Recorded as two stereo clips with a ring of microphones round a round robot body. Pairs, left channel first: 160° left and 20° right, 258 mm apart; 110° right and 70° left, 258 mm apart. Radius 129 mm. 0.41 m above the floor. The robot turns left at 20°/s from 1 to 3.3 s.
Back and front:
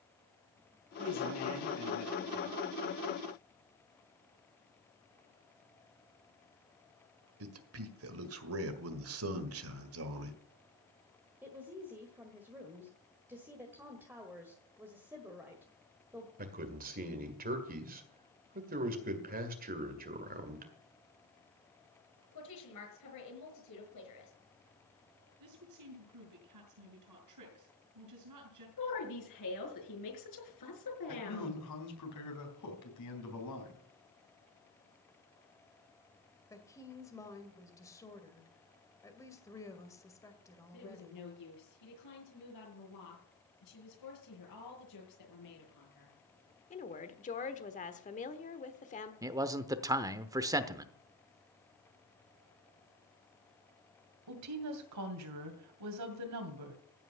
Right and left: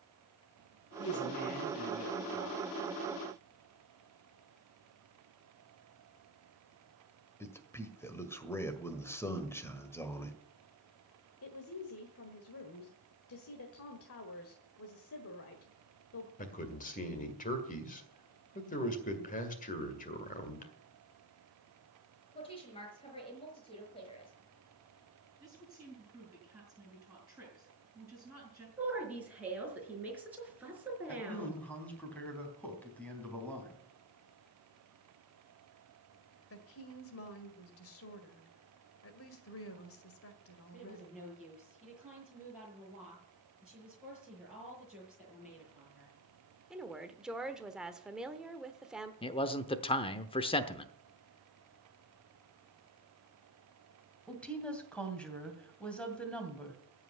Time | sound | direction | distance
1.0 | a man speaking | 155° right | 7.5 m
7.4 | a man speaking | 35° right | 1.6 m
11.4 | a woman speaking | 105° right | 1.5 m
16.4 | a man speaking | 65° right | 2 m
22.3 | a woman speaking | 175° left | 6 m
25.4 | a woman speaking | 20° right | 6 m
28.8 | a woman speaking | 150° left | 5 m
31.1 | a man speaking | 165° left | 3.5 m
36.5 | a woman speaking | 125° right | 2 m
40.7 | a woman speaking | 155° left | 7.5 m
46.7 | a woman speaking | 150° left | 1.2 m
49.2 | a man speaking | 80° right | 0.8 m
54.3 | a woman speaking | 25° right | 2.5 m